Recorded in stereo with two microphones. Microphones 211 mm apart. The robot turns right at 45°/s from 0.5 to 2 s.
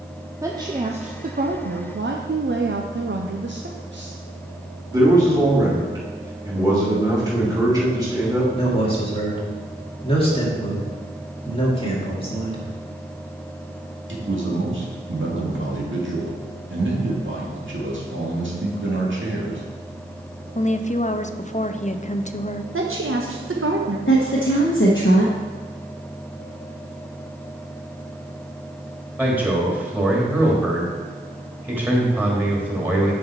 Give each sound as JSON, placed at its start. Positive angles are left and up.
{"t": 0.4, "sound": "a woman speaking", "azimuth_deg": -165, "distance_m": 0.7}
{"t": 4.9, "sound": "a man speaking", "side_deg": -15, "distance_m": 2.5}
{"t": 8.6, "sound": "a man speaking", "side_deg": 25, "distance_m": 2.5}
{"t": 14.1, "sound": "a man speaking", "side_deg": -65, "distance_m": 2.0}
{"t": 20.6, "sound": "a woman speaking", "side_deg": 35, "distance_m": 0.5}
{"t": 22.7, "sound": "a woman speaking", "side_deg": -75, "distance_m": 0.9}
{"t": 24.1, "sound": "a woman speaking", "side_deg": 65, "distance_m": 1.2}
{"t": 29.2, "sound": "a man speaking", "side_deg": -10, "distance_m": 2.5}